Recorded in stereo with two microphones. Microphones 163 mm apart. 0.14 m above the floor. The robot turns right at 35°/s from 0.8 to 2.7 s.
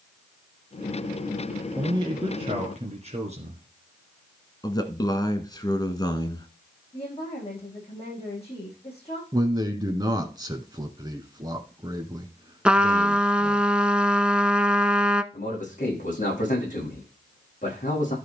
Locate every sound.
1.8 s a man speaking: 145° right, 1.9 m; by 3.6 s 110° right, 1.9 m
4.6 s a man speaking: 25° left (ahead or behind), 1.4 m
6.9 s a woman speaking: 35° left (ahead or behind), 7 m
9.3 s a man speaking: 25° right (ahead or behind), 1.1 m
12.7 s a trumpet: 5° right (ahead or behind), 0.5 m
15.3 s a man speaking: 50° left (ahead or behind), 6 m